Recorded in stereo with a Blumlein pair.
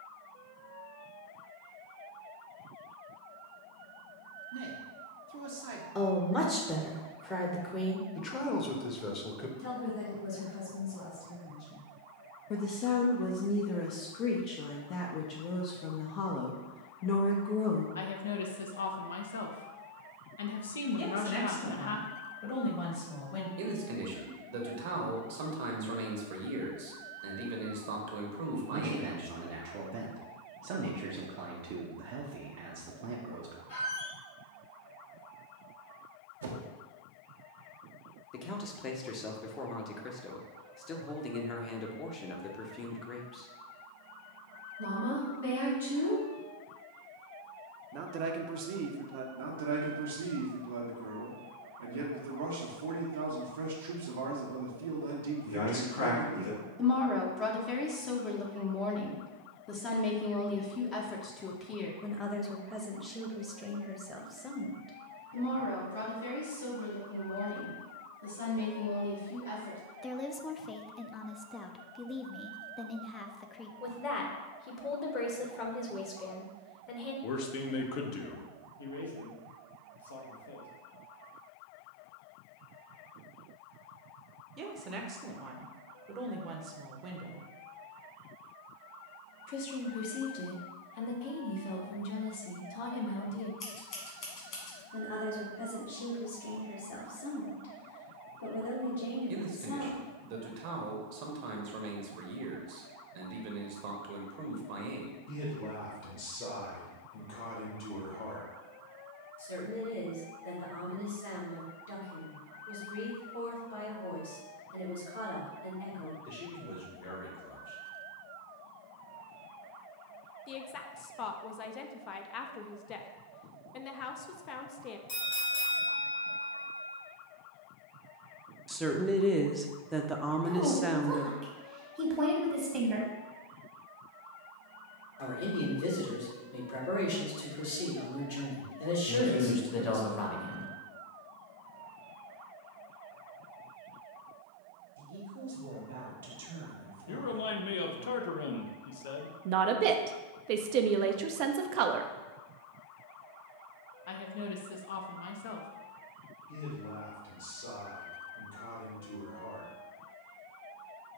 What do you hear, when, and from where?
4.5 s a man speaking: 55° right, 0.8 m
6.0 s a woman speaking: 15° left, 1.0 m
8.2 s a man speaking: 25° left, 1.1 m
9.6 s a woman speaking: 40° left, 1.8 m
12.5 s a woman speaking: 40° left, 0.7 m
17.9 s a woman speaking: 65° left, 0.7 m
21.0 s a woman speaking: 40° left, 1.5 m
23.6 s a man speaking: 50° right, 1.0 m
28.7 s a man speaking: 45° right, 0.7 m
33.7 s a squeak: 60° left, 1.8 m
36.4 s a whoosh: 60° right, 0.8 m
38.3 s a man speaking: 30° left, 0.9 m
44.8 s a woman speaking: 65° left, 1.8 m
47.9 s a man speaking: 40° right, 0.7 m
49.4 s a man speaking: 65° right, 0.9 m
55.5 s a man speaking: 65° left, 1.2 m
56.8 s a woman speaking: 25° left, 0.8 m
62.0 s a woman speaking: 5° left, 1.0 m
65.3 s a woman speaking: 70° left, 1.9 m
70.0 s a woman speaking: 15° left, 0.6 m
73.8 s a woman speaking: 30° left, 1.1 m
77.2 s a man speaking: 40° left, 0.8 m
78.8 s a man speaking: 70° left, 1.1 m
84.6 s a woman speaking: 30° right, 0.9 m
89.5 s a woman speaking: 50° left, 1.0 m
93.6 s scissors: 40° left, 1.8 m
94.9 s a woman speaking: 60° left, 1.7 m
99.3 s a man speaking: 45° right, 1.0 m
105.3 s a man speaking: 55° left, 1.7 m
109.4 s a woman speaking: 65° left, 2 m
116.2 s a man speaking: 55° left, 1.7 m
120.5 s a woman speaking: 35° left, 0.6 m
125.1 s a bell: 50° left, 1.9 m
128.7 s a woman speaking: 5° right, 0.7 m
130.4 s a woman speaking: 25° right, 1.0 m
135.2 s a man speaking: 60° left, 1.7 m
139.1 s a man speaking: 35° left, 1.3 m
145.0 s a woman speaking: 70° right, 1.2 m
147.1 s a man speaking: 55° left, 0.6 m
149.4 s a woman speaking: 45° right, 0.5 m
154.1 s a woman speaking: 55° left, 0.7 m
156.5 s a man speaking: 60° left, 2 m